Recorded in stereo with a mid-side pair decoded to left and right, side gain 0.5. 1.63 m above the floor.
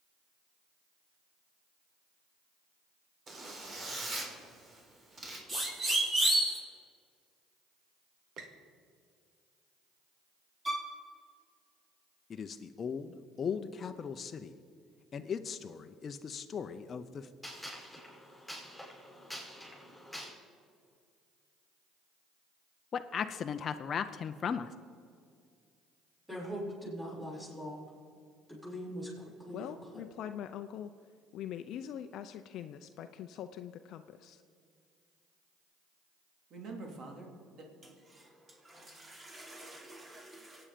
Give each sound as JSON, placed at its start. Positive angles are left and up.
{"t": 3.3, "sound": "a zipper", "azimuth_deg": -40, "distance_m": 3.5}
{"t": 5.5, "sound": "a siren", "azimuth_deg": -35, "distance_m": 5.5}
{"t": 8.4, "sound": "a squeak", "azimuth_deg": -60, "distance_m": 1.8}
{"t": 10.7, "sound": "a violin", "azimuth_deg": -15, "distance_m": 3.0}
{"t": 12.3, "sound": "a man speaking", "azimuth_deg": 45, "distance_m": 0.7}
{"t": 17.4, "sound": "a gunshot", "azimuth_deg": -5, "distance_m": 5.5}
{"t": 22.9, "sound": "a man speaking", "azimuth_deg": 45, "distance_m": 0.6}
{"t": 26.3, "sound": "a woman speaking", "azimuth_deg": -10, "distance_m": 6.0}
{"t": 29.5, "sound": "a woman speaking", "azimuth_deg": 65, "distance_m": 0.6}
{"t": 36.5, "sound": "a man speaking", "azimuth_deg": -55, "distance_m": 3.0}
{"t": 37.8, "sound": "a toilet flushing", "azimuth_deg": -25, "distance_m": 2.5}